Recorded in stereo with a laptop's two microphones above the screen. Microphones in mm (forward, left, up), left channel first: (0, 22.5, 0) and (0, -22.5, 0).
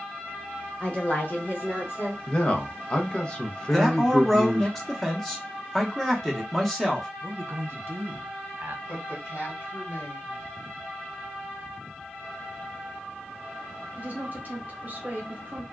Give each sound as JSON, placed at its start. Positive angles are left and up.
{"t": 0.8, "sound": "a woman speaking", "side_deg": 30, "distance_m": 1.0}
{"t": 2.3, "sound": "a man speaking", "side_deg": 20, "distance_m": 0.7}
{"t": 3.7, "sound": "a man speaking", "side_deg": 10, "distance_m": 1.0}
{"t": 7.2, "sound": "a man speaking", "side_deg": -65, "distance_m": 0.9}
{"t": 8.9, "sound": "a woman speaking", "side_deg": 65, "distance_m": 1.3}
{"t": 14.0, "sound": "a woman speaking", "side_deg": -40, "distance_m": 1.0}